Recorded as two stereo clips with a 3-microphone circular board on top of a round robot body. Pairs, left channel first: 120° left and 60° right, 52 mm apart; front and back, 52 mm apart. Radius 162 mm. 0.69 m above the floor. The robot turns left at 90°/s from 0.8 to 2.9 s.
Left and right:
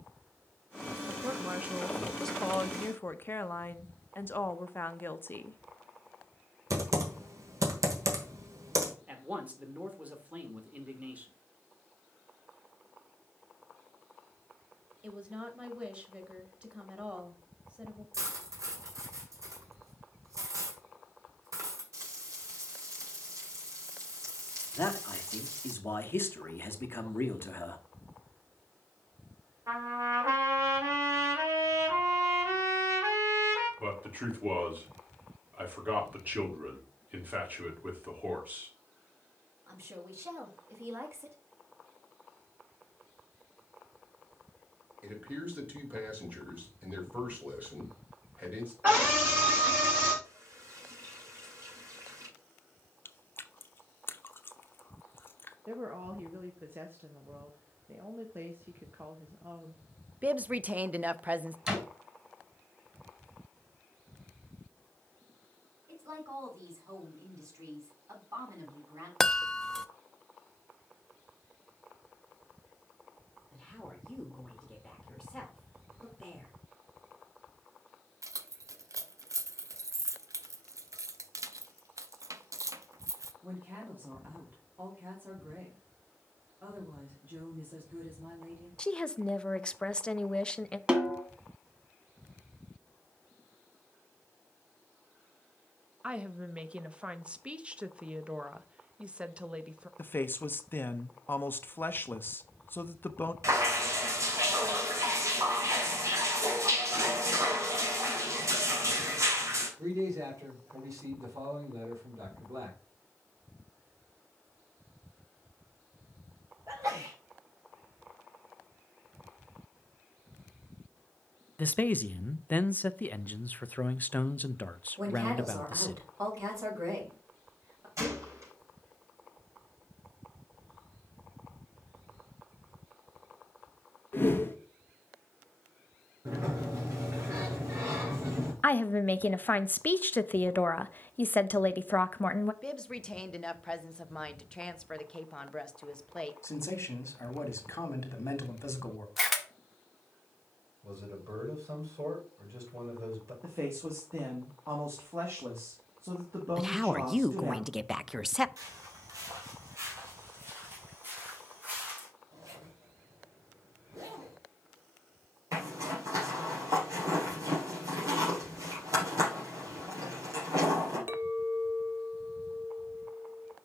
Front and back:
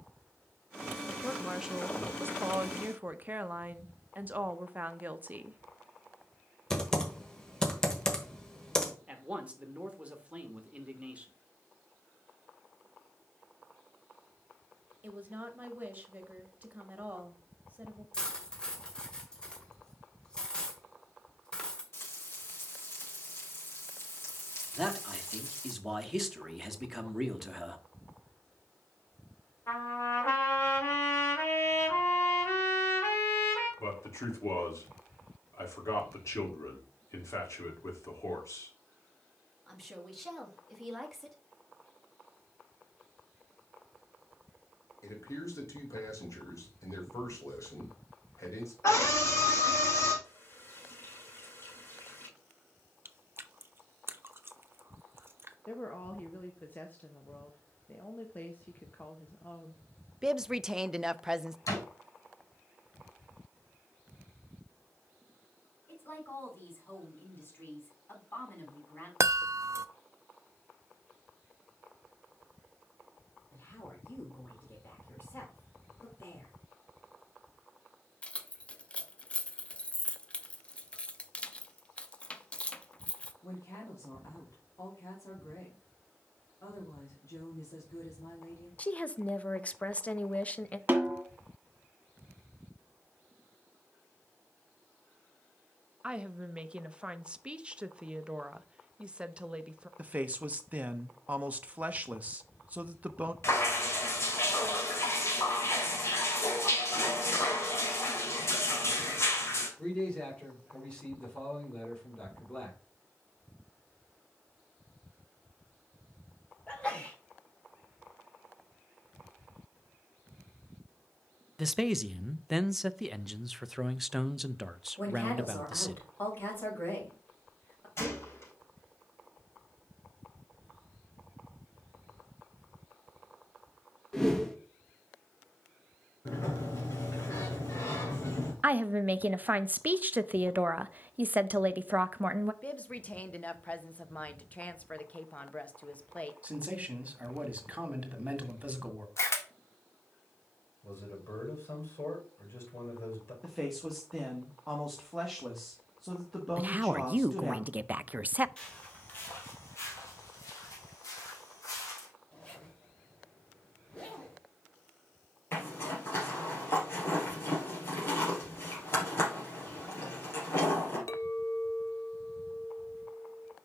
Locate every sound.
1.1 s a woman speaking: 60° right, 0.9 m; by 5.6 s 140° left, 0.9 m
6.7 s typing on a keyboard: 80° right, 1.4 m
9.1 s a man speaking: 120° right, 1.7 m
15.0 s a woman speaking: 125° right, 1.8 m
18.1 s cutlery clinking: 75° right, 1.9 m
21.9 s frying: 40° right, 4 m
24.7 s a man speaking: 95° left, 1.6 m
29.7 s a trumpet: 40° right, 2.5 m
33.8 s a man speaking: 5° right, 3 m
39.7 s a woman speaking: 90° right, 2 m
45.0 s a man speaking: 5° right, 3.5 m
48.8 s a scream: 10° right, 3 m
50.2 s a running tap: 45° right, 5 m
53.0 s chewing: 150° left, 1.0 m
55.7 s a woman speaking: 40° right, 1.2 m
60.2 s a woman speaking: 105° right, 0.6 m
61.7 s a door slam: 10° left, 4.5 m
65.9 s a woman speaking: 50° right, 5 m
69.2 s a chime: 160° right, 0.6 m
73.5 s a woman speaking: 35° left, 2 m
78.2 s keys jangling: 70° right, 0.7 m
83.4 s a woman speaking: 15° right, 2.5 m
88.8 s a woman speaking: 50° left, 0.8 m
90.9 s a snare drum: 130° right, 2.0 m
96.0 s a woman speaking: 120° right, 0.9 m
100.0 s a man speaking: 135° left, 0.9 m
103.4 s dripping: 40° right, 2 m
109.8 s a man speaking: 70° right, 2.5 m
116.7 s a sneeze: 70° right, 4 m
121.6 s a man speaking: 95° left, 0.7 m
125.0 s a woman speaking: 45° right, 4.5 m
128.0 s a gunshot: 40° right, 4.5 m
134.1 s a whoosh: 75° left, 1.3 m
136.2 s a sliding door: 30° right, 3.5 m
138.6 s a woman speaking: 145° left, 0.7 m
142.6 s a woman speaking: 50° left, 1.0 m
146.4 s a man speaking: 120° left, 1.8 m
149.2 s a camera shutter: 25° left, 1.6 m
150.8 s a man speaking: 40° right, 4.5 m
153.4 s a man speaking: 90° right, 1.5 m
156.6 s a woman speaking: 140° right, 0.5 m
158.6 s footsteps: 75° right, 1.4 m; by 162.1 s 5° right, 3 m
162.3 s a zipper: 70° right, 3 m
165.5 s a zipper: 45° right, 3.5 m
171.1 s a clink: 20° right, 0.7 m